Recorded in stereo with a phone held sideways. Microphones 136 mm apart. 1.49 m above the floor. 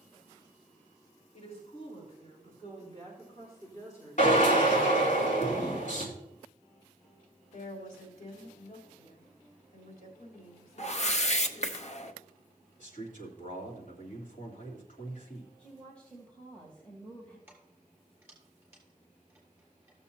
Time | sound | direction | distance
1.3 | a woman speaking | 50° left (ahead or behind) | 5 m
4.2 | a drill | 60° left (ahead or behind) | 3 m
7.5 | a woman speaking | 80° left | 3.5 m
10.8 | a whoosh | 50° left (ahead or behind) | 0.7 m
12.8 | a man speaking | 65° left (ahead or behind) | 3 m
15.6 | a woman speaking | 10° left (ahead or behind) | 2.5 m
17.5 | keys jangling | 10° right (ahead or behind) | 3.5 m